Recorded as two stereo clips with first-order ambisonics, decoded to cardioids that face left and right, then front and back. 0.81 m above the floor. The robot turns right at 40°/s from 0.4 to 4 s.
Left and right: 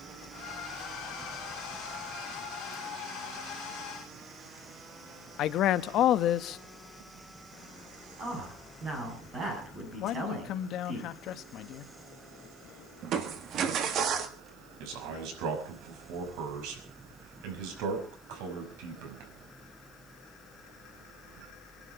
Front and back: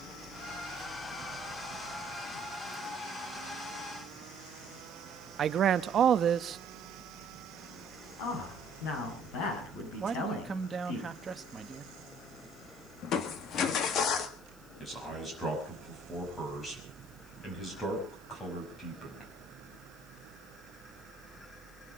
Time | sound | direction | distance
5.4 | a man speaking | 125° left | 0.6 m
8.2 | a man speaking | 25° right | 8 m
10.0 | a man speaking | 115° left | 1.1 m
13.0 | crushing | 45° right | 1.5 m
14.8 | a man speaking | 75° right | 5.5 m